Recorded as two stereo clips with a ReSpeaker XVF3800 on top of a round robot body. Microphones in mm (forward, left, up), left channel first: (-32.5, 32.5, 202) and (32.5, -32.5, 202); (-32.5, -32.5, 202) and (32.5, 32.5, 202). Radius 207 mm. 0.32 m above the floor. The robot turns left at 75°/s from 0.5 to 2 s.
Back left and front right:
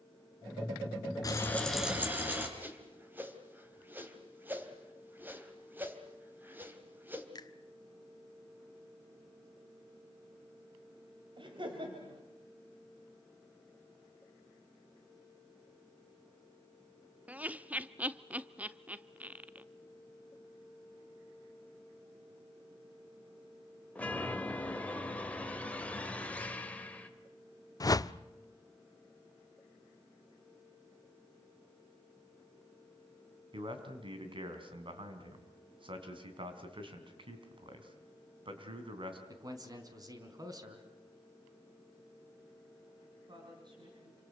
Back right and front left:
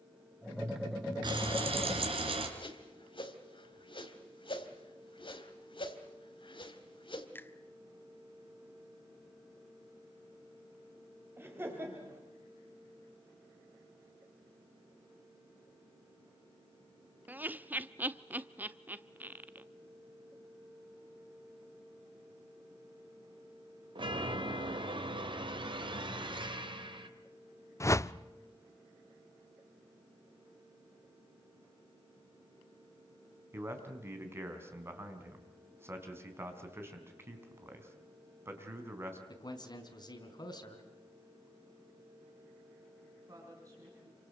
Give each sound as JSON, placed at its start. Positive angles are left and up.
{"t": 1.2, "sound": "frying", "azimuth_deg": 85, "distance_m": 4.0}
{"t": 2.6, "sound": "a whoosh", "azimuth_deg": -115, "distance_m": 3.0}
{"t": 7.3, "sound": "a finger snap", "azimuth_deg": 165, "distance_m": 1.7}
{"t": 11.4, "sound": "laughter", "azimuth_deg": -20, "distance_m": 3.5}
{"t": 17.3, "sound": "laughter", "azimuth_deg": 5, "distance_m": 0.9}
{"t": 23.9, "sound": "a chime", "azimuth_deg": 60, "distance_m": 3.0}
{"t": 27.8, "sound": "a whoosh", "azimuth_deg": 175, "distance_m": 0.7}
{"t": 33.5, "sound": "a man speaking", "azimuth_deg": -20, "distance_m": 4.0}
{"t": 39.3, "sound": "a man speaking", "azimuth_deg": -95, "distance_m": 4.0}
{"t": 43.3, "sound": "a woman speaking", "azimuth_deg": -5, "distance_m": 5.5}